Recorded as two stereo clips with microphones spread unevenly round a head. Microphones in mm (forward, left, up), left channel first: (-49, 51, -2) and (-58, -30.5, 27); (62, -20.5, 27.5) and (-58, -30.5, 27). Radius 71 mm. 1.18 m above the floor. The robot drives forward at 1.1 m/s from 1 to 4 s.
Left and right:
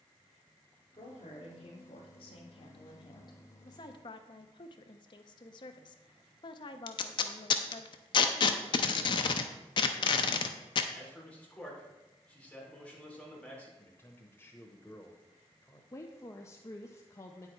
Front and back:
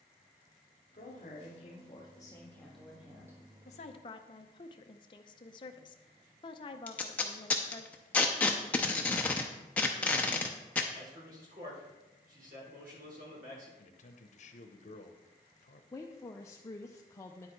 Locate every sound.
0.9 s a woman speaking: 40° left, 2.5 m; by 3.4 s 115° left, 1.8 m
3.6 s a woman speaking: 35° left, 0.9 m; by 7.9 s 60° left, 0.6 m
6.9 s tape being pulled: 75° left, 0.6 m
10.9 s a man speaking: 160° left, 3.5 m
13.8 s a man speaking: 25° left, 1.0 m
15.9 s a woman speaking: 65° left, 0.5 m